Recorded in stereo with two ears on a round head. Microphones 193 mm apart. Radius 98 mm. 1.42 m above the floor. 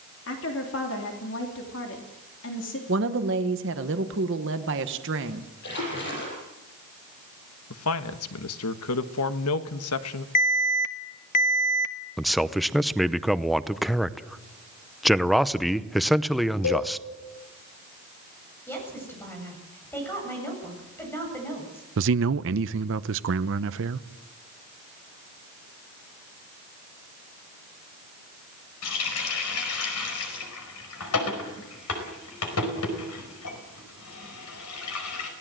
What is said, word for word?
after her father had from life departed, and the city. One of the ladies had a little poodle led by a string. The finance minister could have formed no conception. Unselfishness may become want of character. Generosity essentially unjust. Yes, Mister Barnum. They got my notebook, but not the notes. Does he know anything about this Grandline affair?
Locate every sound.
0.3 s a woman speaking: 55° left (ahead or behind), 3 m
2.9 s a woman speaking: 55° right (ahead or behind), 1.2 m
5.6 s a splash: 50° left (ahead or behind), 7.5 m
7.7 s a man speaking: 75° left (ahead or behind), 1.4 m
10.3 s an alarm: 40° left (ahead or behind), 1.4 m
12.2 s a man speaking: centre (ahead or behind), 0.7 m
16.6 s a cowbell: 80° left, 8 m
18.7 s a woman speaking: 10° left (ahead or behind), 7.5 m
22.0 s a man speaking: 65° right (ahead or behind), 0.7 m
28.8 s a running tap: 85° left, 5 m